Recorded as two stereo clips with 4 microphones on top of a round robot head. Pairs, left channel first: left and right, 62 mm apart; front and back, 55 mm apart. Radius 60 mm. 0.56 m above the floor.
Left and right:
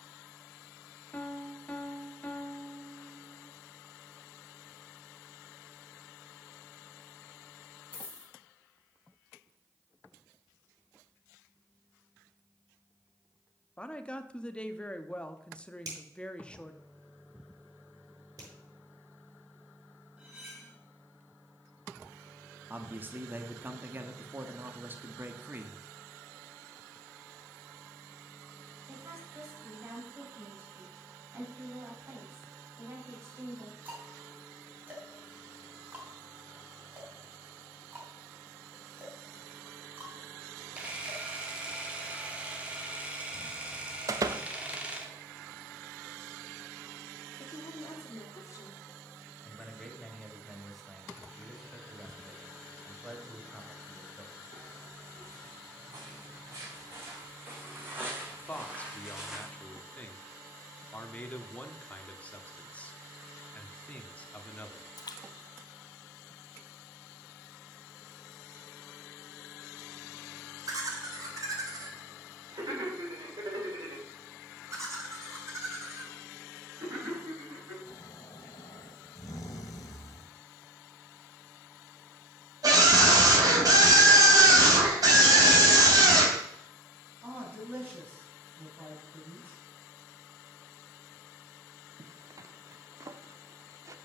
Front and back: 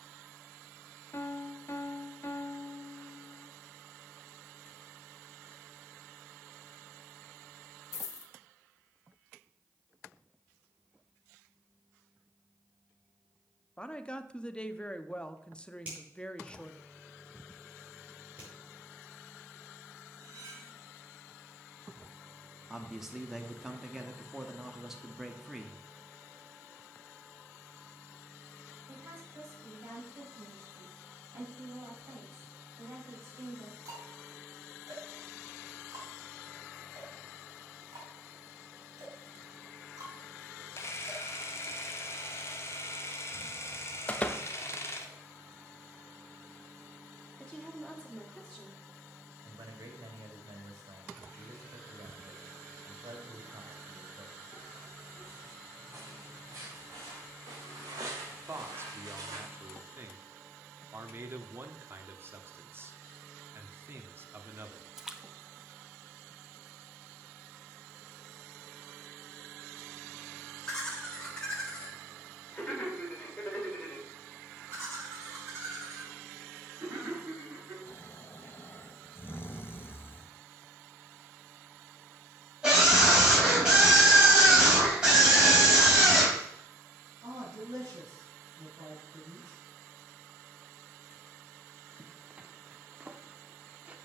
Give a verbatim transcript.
Thought I got through the day very well, considering the very short. Obviously, they would come together before the Nautilus could break free. It has twisted down fourteenth Street and through our place, the rapid streams of... But you haven't answered my question. And when a great many of his men were slain, Judas took the rest of it and fled to the tunnel to his boat. Thoughts, beyond natural thing, are made of one kind of substance, and things of another.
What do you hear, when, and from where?
1.1 s a piano: 25° left, 0.8 m
7.9 s a dropped coin: 15° left, 0.7 m
13.8 s a woman speaking: 40° left, 0.7 m
15.8 s a finger snap: 115° right, 5.5 m
20.2 s cutlery clinking: 160° right, 4 m
22.7 s a man speaking: 105° right, 1.1 m
28.9 s a woman speaking: 130° right, 4.5 m
33.9 s ticking: 155° right, 3.5 m
40.8 s a camera shutter: 25° right, 1.3 m
44.1 s a door slam: 70° right, 0.6 m
47.4 s a woman speaking: 80° left, 1.7 m
49.4 s a man speaking: straight behind, 2.5 m
54.5 s footsteps: 115° right, 4 m; by 59.5 s 175° right, 2 m
58.5 s a man speaking: 150° left, 1.3 m
65.0 s a splash: 95° left, 0.9 m
70.7 s laughter: 80° right, 3 m
74.7 s laughter: 130° right, 5 m
77.9 s snoring: 50° left, 0.9 m
82.6 s a scream: 105° right, 4 m
87.2 s a man speaking: 150° right, 4 m
92.0 s a zipper: 115° right, 0.7 m